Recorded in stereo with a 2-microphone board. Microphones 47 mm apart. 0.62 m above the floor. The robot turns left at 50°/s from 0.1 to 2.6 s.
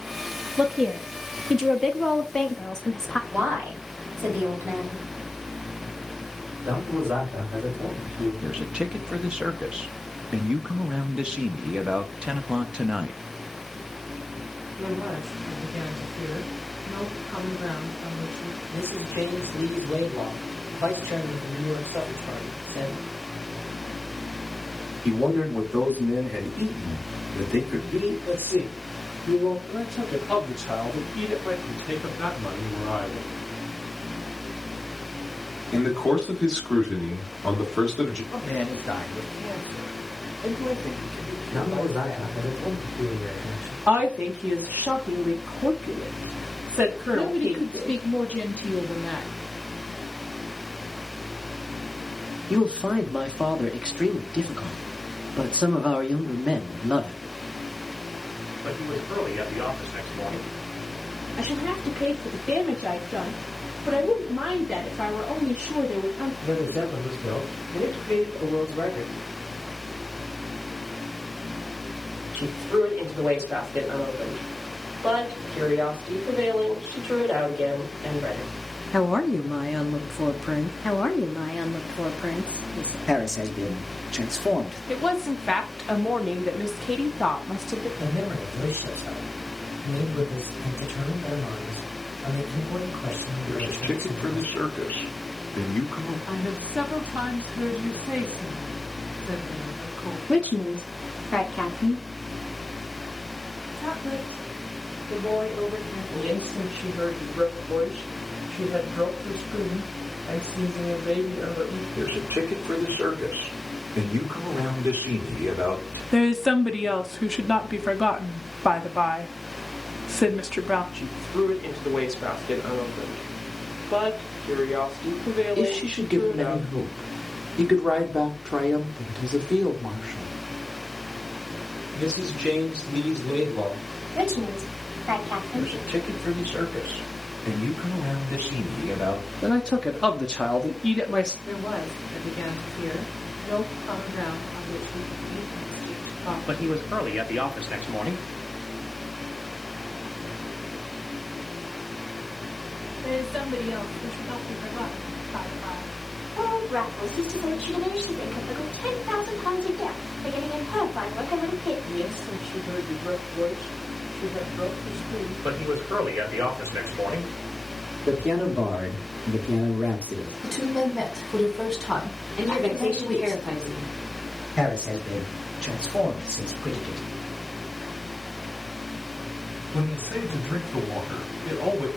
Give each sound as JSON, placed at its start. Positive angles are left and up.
{"t": 0.6, "sound": "a woman speaking", "side_deg": -20, "distance_m": 0.7}
{"t": 3.3, "sound": "a woman speaking", "side_deg": -50, "distance_m": 3.0}
{"t": 6.6, "sound": "a man speaking", "side_deg": -45, "distance_m": 3.0}
{"t": 8.4, "sound": "a man speaking", "side_deg": -15, "distance_m": 0.6}
{"t": 14.8, "sound": "a woman speaking", "side_deg": -40, "distance_m": 1.7}
{"t": 18.7, "sound": "a man speaking", "side_deg": -60, "distance_m": 1.8}
{"t": 25.1, "sound": "a man speaking", "side_deg": -45, "distance_m": 1.8}
{"t": 28.2, "sound": "a man speaking", "side_deg": 40, "distance_m": 1.7}
{"t": 29.7, "sound": "a man speaking", "side_deg": 10, "distance_m": 1.1}
{"t": 31.7, "sound": "a man speaking", "side_deg": 25, "distance_m": 1.4}
{"t": 35.7, "sound": "a man speaking", "side_deg": 15, "distance_m": 1.5}
{"t": 38.3, "sound": "a man speaking", "side_deg": 35, "distance_m": 1.1}
{"t": 41.5, "sound": "a man speaking", "side_deg": -50, "distance_m": 2.5}
{"t": 43.9, "sound": "a woman speaking", "side_deg": -35, "distance_m": 1.2}
{"t": 47.1, "sound": "a woman speaking", "side_deg": 25, "distance_m": 0.7}
{"t": 52.5, "sound": "a man speaking", "side_deg": -20, "distance_m": 0.8}
{"t": 58.6, "sound": "a man speaking", "side_deg": -25, "distance_m": 3.0}
{"t": 61.4, "sound": "a woman speaking", "side_deg": -25, "distance_m": 3.0}
{"t": 66.4, "sound": "a man speaking", "side_deg": 50, "distance_m": 1.4}
{"t": 72.3, "sound": "a woman speaking", "side_deg": -40, "distance_m": 3.0}
{"t": 78.9, "sound": "a woman speaking", "side_deg": 10, "distance_m": 0.7}
{"t": 80.8, "sound": "a woman speaking", "side_deg": 25, "distance_m": 0.7}
{"t": 83.1, "sound": "a man speaking", "side_deg": -10, "distance_m": 0.8}
{"t": 84.9, "sound": "a woman speaking", "side_deg": 0, "distance_m": 0.8}
{"t": 88.0, "sound": "a man speaking", "side_deg": -55, "distance_m": 3.0}
{"t": 93.5, "sound": "a man speaking", "side_deg": 35, "distance_m": 0.9}
{"t": 96.3, "sound": "a woman speaking", "side_deg": -35, "distance_m": 1.3}
{"t": 100.3, "sound": "a woman speaking", "side_deg": 20, "distance_m": 1.0}
{"t": 103.8, "sound": "a woman speaking", "side_deg": -10, "distance_m": 1.6}
{"t": 106.1, "sound": "a woman speaking", "side_deg": -25, "distance_m": 3.5}
{"t": 112.0, "sound": "a man speaking", "side_deg": -45, "distance_m": 1.2}
{"t": 116.1, "sound": "a woman speaking", "side_deg": 5, "distance_m": 0.6}
{"t": 120.9, "sound": "a woman speaking", "side_deg": 10, "distance_m": 1.0}
{"t": 125.6, "sound": "a woman speaking", "side_deg": -15, "distance_m": 1.0}
{"t": 131.9, "sound": "a man speaking", "side_deg": -25, "distance_m": 3.0}
{"t": 134.2, "sound": "a woman speaking", "side_deg": -50, "distance_m": 3.5}
{"t": 135.5, "sound": "a man speaking", "side_deg": -40, "distance_m": 2.5}
{"t": 139.4, "sound": "a man speaking", "side_deg": 20, "distance_m": 0.6}
{"t": 141.4, "sound": "a woman speaking", "side_deg": 35, "distance_m": 1.2}
{"t": 146.5, "sound": "a man speaking", "side_deg": -30, "distance_m": 0.7}
{"t": 153.0, "sound": "a woman speaking", "side_deg": -35, "distance_m": 2.5}
{"t": 156.3, "sound": "a woman speaking", "side_deg": -25, "distance_m": 3.0}
{"t": 161.8, "sound": "a woman speaking", "side_deg": -25, "distance_m": 2.5}
{"t": 165.4, "sound": "a man speaking", "side_deg": -60, "distance_m": 1.7}
{"t": 168.0, "sound": "a man speaking", "side_deg": -40, "distance_m": 1.3}
{"t": 170.4, "sound": "a woman speaking", "side_deg": -5, "distance_m": 2.0}
{"t": 172.4, "sound": "a woman speaking", "side_deg": -25, "distance_m": 1.8}
{"t": 174.6, "sound": "a man speaking", "side_deg": -20, "distance_m": 1.5}
{"t": 179.7, "sound": "a man speaking", "side_deg": -55, "distance_m": 1.4}